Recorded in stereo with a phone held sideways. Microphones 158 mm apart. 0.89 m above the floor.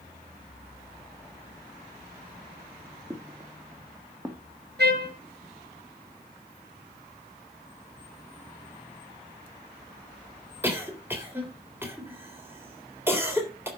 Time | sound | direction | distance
3.1 | footsteps | 20° right (ahead or behind) | 3.5 m
4.8 | a trumpet | 80° right | 4.5 m
10.6 | a cough | 15° right (ahead or behind) | 3.5 m